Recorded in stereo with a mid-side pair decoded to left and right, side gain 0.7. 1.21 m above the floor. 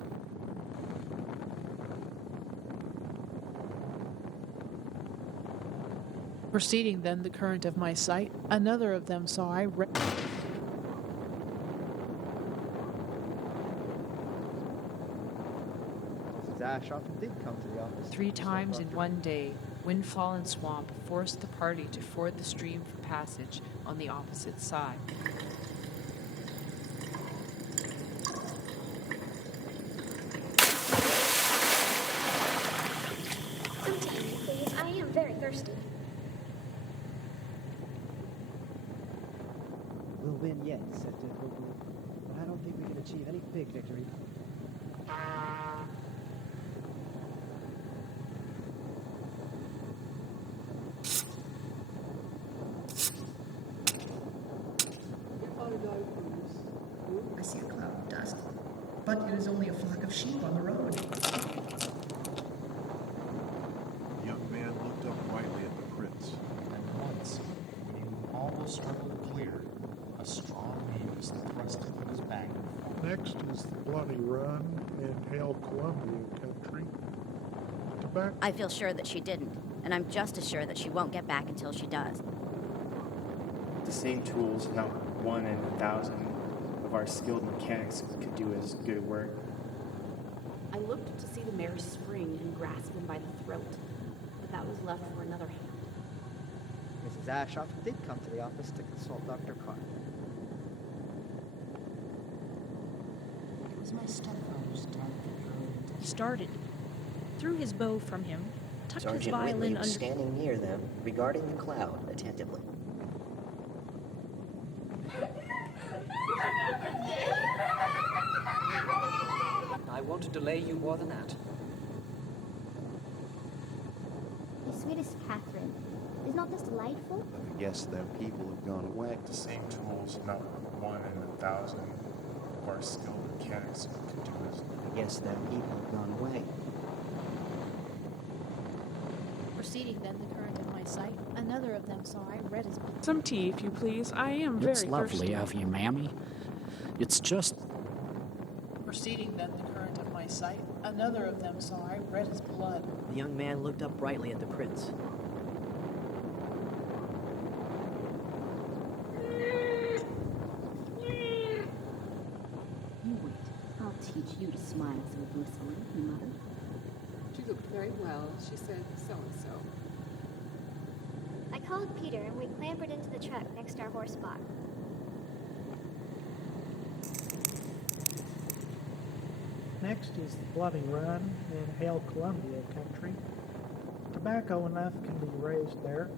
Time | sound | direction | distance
6.5 | a woman speaking | 50° right | 0.5 m
9.9 | a gunshot | 25° left | 1.3 m
16.3 | a man speaking | 10° right | 1.0 m
18.1 | a woman speaking | 60° left | 1.5 m
25.1 | a running tap | 70° right | 10 m
30.6 | a splash | 10° right | 1.1 m
33.8 | a woman speaking | 65° right | 5.5 m
40.2 | a man speaking | 65° right | 0.9 m
45.1 | a trumpet | 55° right | 2.5 m
51.0 | tearing paper | 45° right | 3.5 m
55.4 | a woman speaking | 60° right | 4 m
57.4 | a man speaking | 65° right | 8 m
60.9 | a rattle | 15° left | 1.2 m
64.2 | a man speaking | 55° right | 2.5 m
66.7 | a man speaking | 65° right | 8 m
73.0 | a man speaking | 60° right | 0.9 m
78.4 | a woman speaking | 30° left | 0.5 m
83.8 | a man speaking | 50° left | 2.5 m
90.7 | a woman speaking | 50° right | 3 m
97.0 | a man speaking | 5° left | 1.6 m
103.7 | a woman speaking | 60° right | 7 m
106.0 | a woman speaking | 25° left | 0.6 m
109.0 | a man speaking | 50° right | 3.5 m
115.0 | a giggle | 20° left | 1.8 m
119.9 | a man speaking | 40° right | 3.5 m
124.7 | a woman speaking | 65° left | 1.2 m
127.3 | a man speaking | 15° right | 0.7 m
129.3 | a man speaking | 60° right | 6 m
134.7 | a man speaking | 70° right | 2.5 m
139.6 | a woman speaking | 65° right | 1.4 m
143.0 | a woman speaking | 15° left | 0.9 m
144.6 | a man speaking | 25° right | 0.8 m
148.9 | a woman speaking | 60° left | 3.5 m
153.1 | a man speaking | straight ahead | 1.5 m
159.0 | a cat meowing | 55° left | 3 m
163.0 | a woman speaking | 55° right | 2.5 m
167.3 | a woman speaking | 65° left | 3.5 m
171.5 | a woman speaking | 30° right | 3 m
177.0 | a crack | 70° right | 8 m
179.8 | a man speaking | 35° left | 1.9 m